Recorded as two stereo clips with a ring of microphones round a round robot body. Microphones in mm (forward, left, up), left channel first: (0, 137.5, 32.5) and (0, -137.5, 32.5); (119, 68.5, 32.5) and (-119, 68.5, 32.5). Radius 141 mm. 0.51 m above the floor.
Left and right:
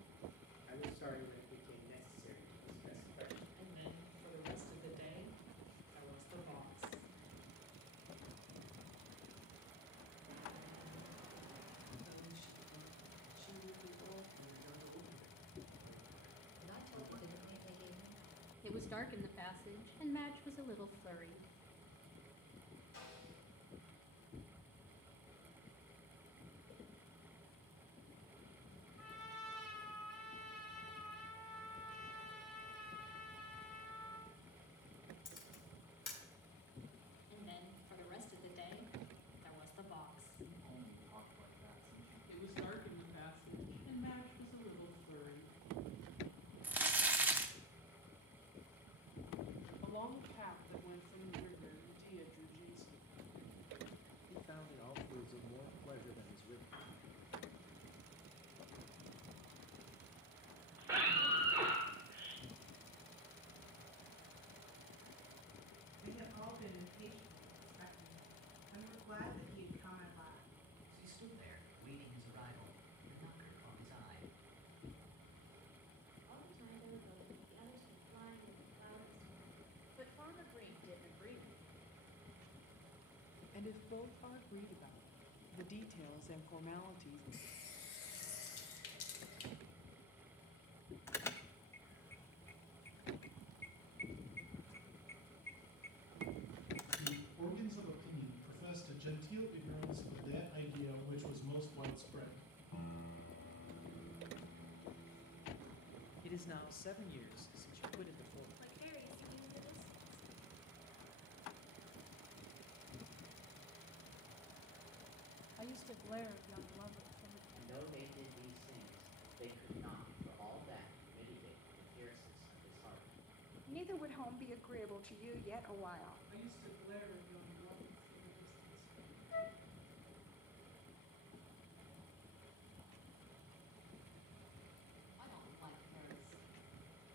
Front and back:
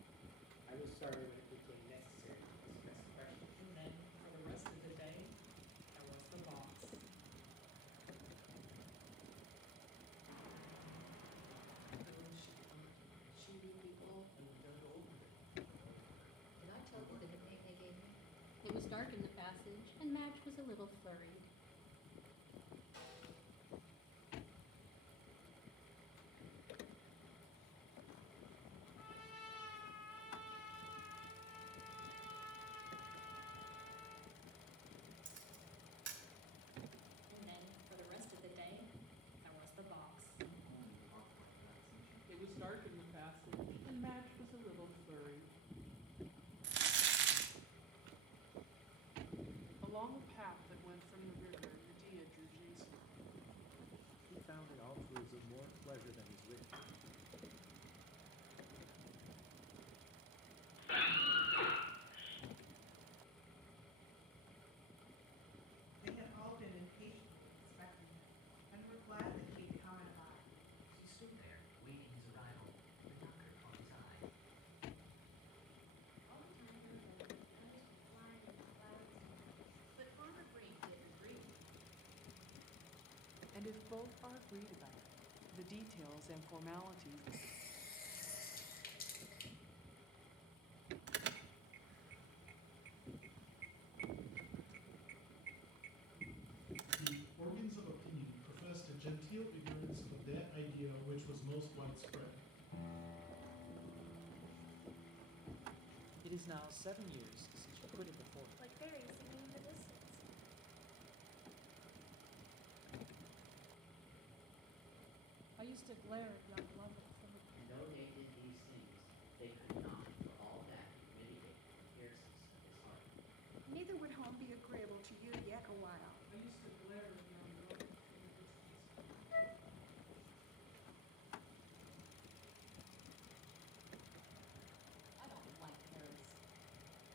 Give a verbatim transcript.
I was sorry when it became necessary to specify. And then for the rest of the day, I was the boss. She will be awfully. Did I tell you the nickname they gave me? It was dark in the passage, and Madge was a little flurried. And then, for the rest of the day, I was the boss. It was dark in the passage, and Madge was a little flurried. Along the path that went from the river, Mattia drew easily. He found in altruism more pleasure than his wit. They had all been impatient expecting him, and were glad that he had come on by. He stood there, waiting his arrival, the knocker caught his eye. All the time they were going, feathers were flying in the clouds, but Farmer Green didn't agree. And if both are agreed about it, the details and formalities. The organs of opinion professed a genteel ignorance of that idea which was most widespread. It is now seven years since you quitted the fort. Like fairies singing in the distance. I used to glare at young love of the fort. And though they did these things, they could not, for all that, mitigate the fierceness of his heart. Neither would home be agreeable to you yet a while. I used to glare at young love from a distance. I don't like fairies.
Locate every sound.
0.7 s a man speaking: 60° left, 1.7 m; by 3.5 s 35° left, 3 m
3.6 s a woman speaking: 30° right, 2.5 m
10.3 s footsteps: 25° right, 1.9 m; by 11.9 s 5° right, 4 m
12.1 s a woman speaking: 30° left, 2.5 m
14.3 s a man speaking: 55° right, 2.5 m
16.6 s a woman speaking: 45° left, 3 m
18.6 s a woman speaking: 25° left, 1.0 m
22.9 s a snare drum: 40° left, 6 m
29.0 s a trumpet: straight ahead, 5 m
35.2 s a camera shutter: 145° left, 2.5 m
37.3 s a woman speaking: 140° left, 2 m
40.4 s a man speaking: 10° right, 5.5 m
42.3 s a woman speaking: 105° left, 1.4 m
46.6 s crumpling: 170° right, 0.7 m
49.8 s a woman speaking: 95° left, 1.2 m
54.3 s a man speaking: 55° left, 0.8 m
56.7 s a piano: 95° left, 2.5 m
60.8 s a scream: 15° right, 2.0 m
66.0 s a woman speaking: 50° left, 6.5 m
70.9 s a man speaking: 30° right, 4.5 m
76.3 s a woman speaking: 30° right, 3 m
80.0 s a woman speaking: 170° left, 1.4 m
83.5 s a woman speaking: 90° left, 0.7 m
87.3 s a running tap: 50° left, 1.1 m
91.1 s an alarm: 170° left, 0.5 m
97.0 s a man speaking: 15° left, 6 m
102.7 s a piano: 45° left, 1.4 m
106.2 s a man speaking: 120° left, 0.9 m
108.6 s a woman speaking: 75° left, 1.1 m
115.6 s a woman speaking: 145° left, 0.7 m
117.5 s a man speaking: 15° right, 1.9 m
123.7 s a woman speaking: 175° left, 0.9 m
126.3 s a woman speaking: 45° right, 6.5 m
129.3 s a flute: 40° left, 0.7 m
135.2 s a woman speaking: 90° left, 4.5 m